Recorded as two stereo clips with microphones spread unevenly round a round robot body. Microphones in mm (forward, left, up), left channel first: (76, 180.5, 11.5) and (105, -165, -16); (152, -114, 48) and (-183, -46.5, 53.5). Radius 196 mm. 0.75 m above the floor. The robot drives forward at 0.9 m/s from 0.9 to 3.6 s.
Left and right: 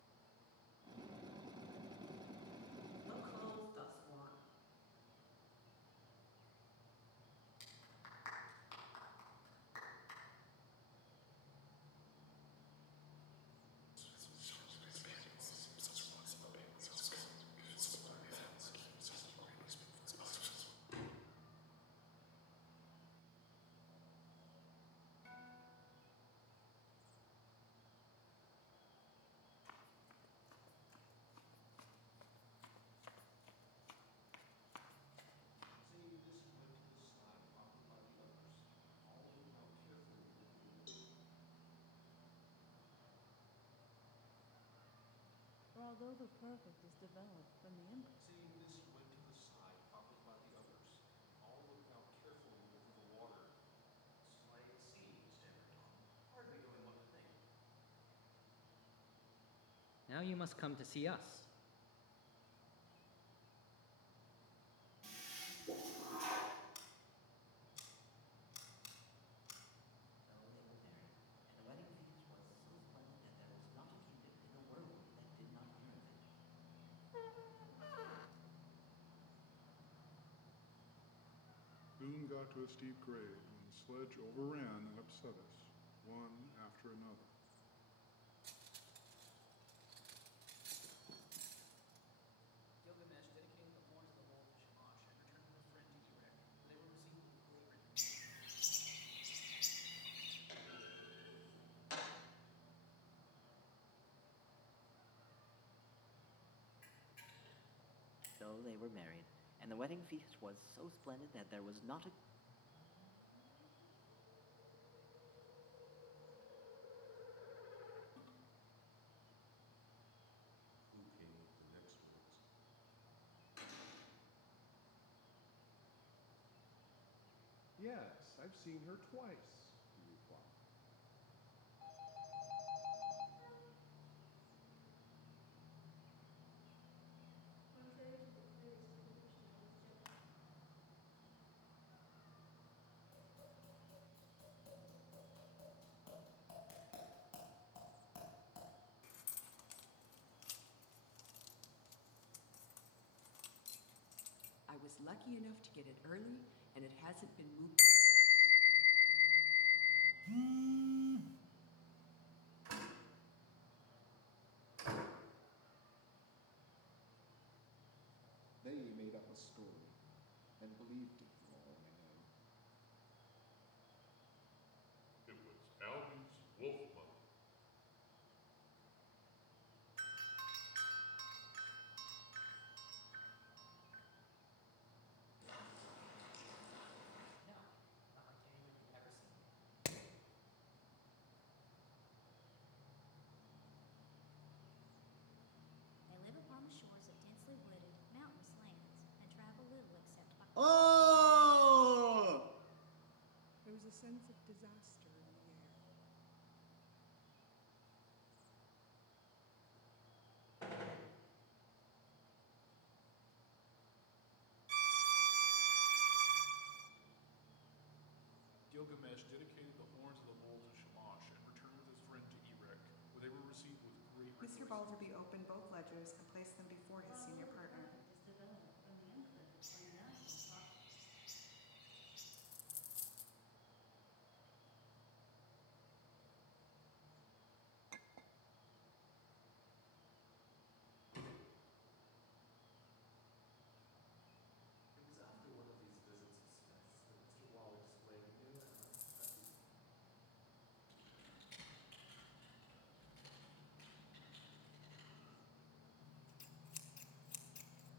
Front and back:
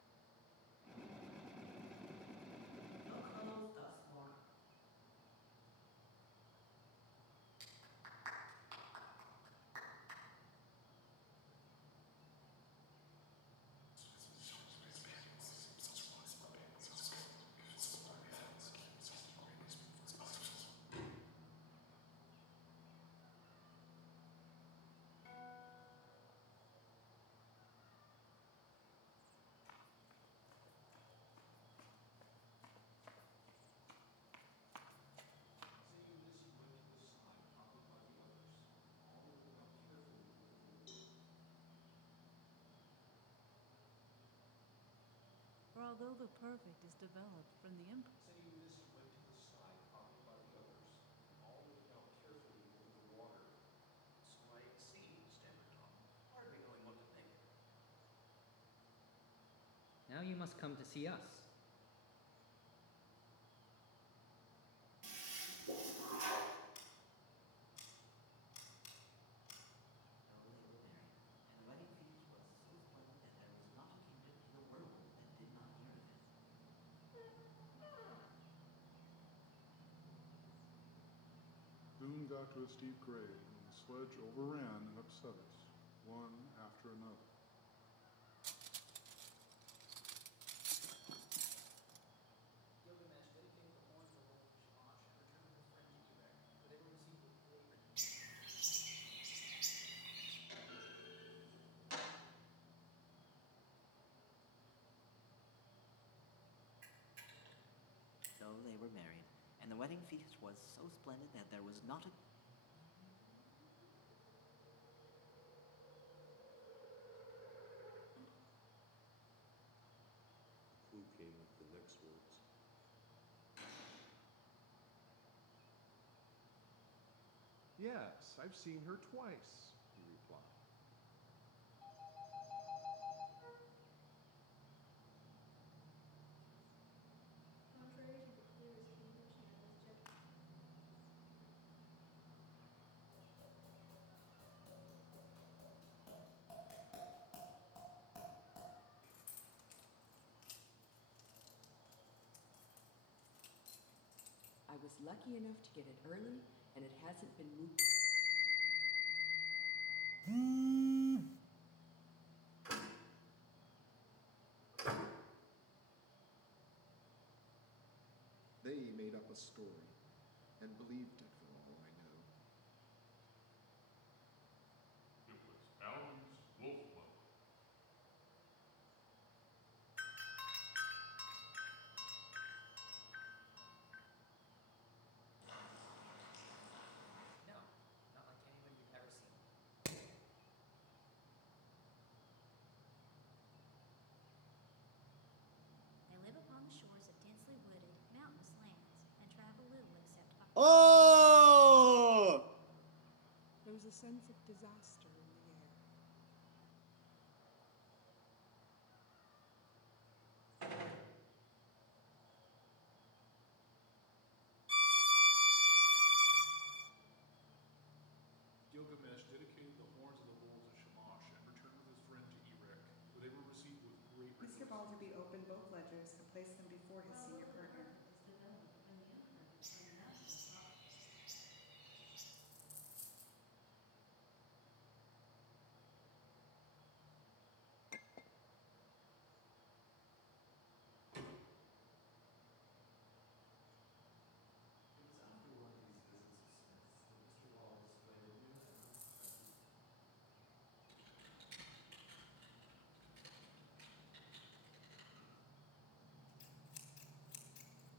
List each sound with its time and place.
3.1 s a woman speaking: 50° left, 8.5 m
7.6 s a clap: 140° left, 6 m
14.0 s whispering: 40° left, 1.6 m
20.9 s a door slam: 50° left, 7.5 m
25.2 s a guitar: 55° left, 4.5 m
29.6 s running footsteps: 45° left, 3.5 m; by 35.7 s 165° left, 1.7 m
35.8 s a man speaking: 100° left, 6.5 m
40.9 s a cowbell: 65° left, 4 m
45.8 s a woman speaking: 175° left, 0.6 m
48.2 s a man speaking: 70° left, 4 m
54.2 s a man speaking: straight behind, 5.5 m
60.1 s a man speaking: 40° left, 0.6 m
65.0 s a toilet flushing: 175° right, 4 m
66.8 s scissors: 60° left, 4 m
70.3 s a man speaking: 120° left, 5 m
77.1 s a squeak: 65° left, 0.6 m
82.0 s a man speaking: 55° left, 1.0 m
88.4 s cutlery clinking: 155° right, 0.8 m
92.8 s a man speaking: 90° left, 3.5 m
98.0 s a bird: 125° left, 2 m
100.5 s a clunk: 115° left, 7.5 m
106.8 s a camera shutter: 165° left, 2.5 m
108.4 s a man speaking: 5° right, 0.8 m
112.2 s a whoosh: 105° left, 2 m
118.2 s a toilet flushing: 50° left, 4 m
120.7 s a man speaking: 120° right, 3 m
123.6 s a cupboard door: 55° left, 9 m
127.8 s a man speaking: 160° left, 0.5 m
131.8 s a phone ringing: 75° left, 1.0 m
133.4 s a flute: 45° left, 9 m
137.7 s a woman speaking: 145° left, 8.5 m
140.1 s crushing: 75° left, 2.5 m
143.1 s tapping: 80° left, 6.5 m
149.0 s keys jangling: 55° left, 0.9 m
154.7 s a woman speaking: 60° left, 1.2 m
157.8 s a bell: 55° left, 0.6 m
160.2 s a phone buzzing: 110° right, 1.1 m
162.7 s a door slam: 140° right, 3.5 m
168.6 s a man speaking: 155° right, 1.2 m
175.3 s a man speaking: 35° left, 3 m
180.0 s a doorbell: 105° right, 1.5 m
185.4 s frying: 35° left, 8.5 m
187.4 s a man speaking: 170° left, 3 m
189.8 s hammering: 115° left, 1.2 m
196.1 s a woman speaking: 135° left, 1.2 m
200.6 s a shout: 125° right, 0.5 m
203.7 s a woman speaking: 65° right, 0.7 m
210.6 s a gunshot: straight behind, 2.5 m
214.7 s a violin: 115° right, 0.8 m
218.7 s a man speaking: 105° left, 2 m
224.4 s a woman speaking: 55° left, 1.8 m
227.1 s a woman speaking: 110° left, 7 m
229.6 s a bird: 130° left, 7.5 m
232.3 s a dropped coin: 85° left, 1.5 m
237.9 s a clink: 75° right, 0.6 m
241.1 s a door slam: 165° left, 4 m
245.0 s a man speaking: 55° left, 10 m
248.6 s a dropped coin: 90° left, 2.5 m
250.9 s typing on a keyboard: 165° left, 6.5 m
256.0 s scissors: 55° left, 1.8 m